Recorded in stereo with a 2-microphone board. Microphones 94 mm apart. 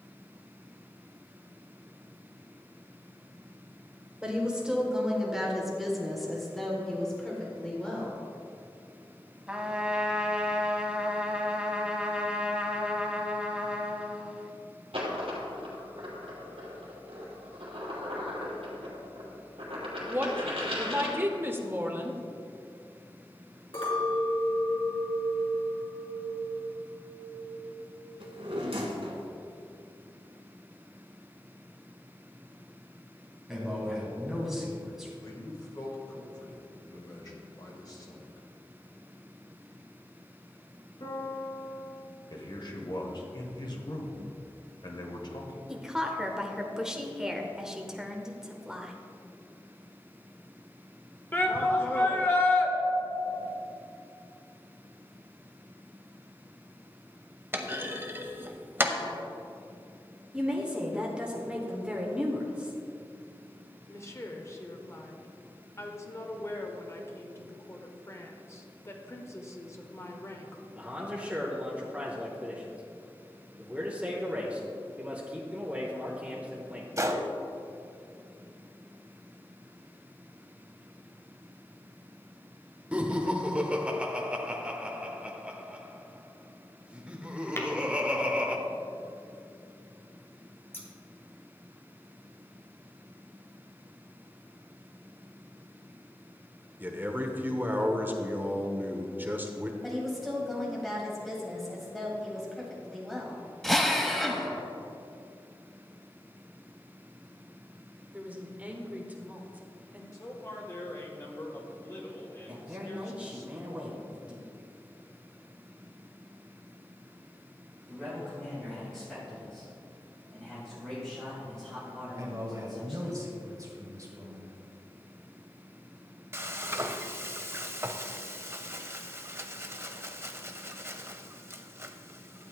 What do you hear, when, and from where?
4.2 s a woman speaking: 10° right (ahead or behind), 1.7 m; by 8.2 s 10° left (ahead or behind), 1.6 m
9.5 s a trumpet: 10° right (ahead or behind), 0.7 m
14.9 s a dropped coin: 80° right, 2.5 m
20.1 s a woman speaking: 25° right (ahead or behind), 0.8 m
23.7 s a clink: 70° left (ahead or behind), 2.5 m
28.2 s a drawer: 80° right, 1.4 m
33.5 s a man speaking: 5° right (ahead or behind), 2.5 m
35.2 s a man speaking: 40° left (ahead or behind), 1.8 m
41.0 s a piano: 50° left (ahead or behind), 2.5 m
42.3 s a man speaking: 50° left (ahead or behind), 1.3 m
45.7 s a woman speaking: 5° right (ahead or behind), 0.9 m
51.3 s a shout: 20° left (ahead or behind), 1.0 m
57.5 s a clunk: 25° right (ahead or behind), 0.8 m
60.3 s a woman speaking: 10° right (ahead or behind), 1.2 m
63.9 s a woman speaking: 30° left (ahead or behind), 1.0 m
70.8 s a man speaking: 15° right (ahead or behind), 1.0 m
77.0 s a gunshot: 35° right (ahead or behind), 0.6 m
82.9 s laughter: 10° right (ahead or behind), 0.8 m
87.6 s tapping: 30° left (ahead or behind), 1.1 m
90.7 s scissors: 20° left (ahead or behind), 1.2 m
96.8 s a man speaking: 20° right (ahead or behind), 0.8 m
99.8 s a woman speaking: centre (ahead or behind), 2.5 m
103.6 s a drill: centre (ahead or behind), 1.0 m
108.1 s a woman speaking: 15° right (ahead or behind), 1.1 m
110.1 s a man speaking: 35° left (ahead or behind), 1.7 m
112.5 s a man speaking: 15° right (ahead or behind), 1.6 m
117.9 s a man speaking: 5° left (ahead or behind), 3 m
122.2 s a man speaking: 35° right (ahead or behind), 1.9 m
126.3 s frying: 30° right (ahead or behind), 0.5 m